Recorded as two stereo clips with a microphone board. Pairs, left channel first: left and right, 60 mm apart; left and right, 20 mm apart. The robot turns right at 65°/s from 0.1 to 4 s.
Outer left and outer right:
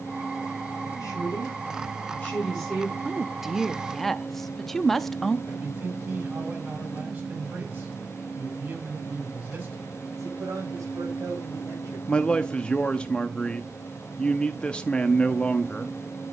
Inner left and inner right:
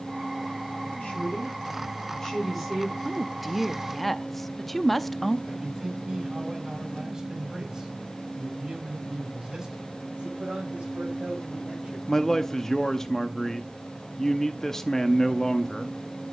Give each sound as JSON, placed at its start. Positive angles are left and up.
{"t": 1.0, "sound": "a woman speaking", "azimuth_deg": 70, "distance_m": 6.0}
{"t": 3.0, "sound": "a woman speaking", "side_deg": -10, "distance_m": 0.5}
{"t": 5.5, "sound": "a man speaking", "side_deg": -35, "distance_m": 5.0}
{"t": 10.1, "sound": "a man speaking", "side_deg": -70, "distance_m": 4.0}
{"t": 12.1, "sound": "a man speaking", "side_deg": 20, "distance_m": 0.6}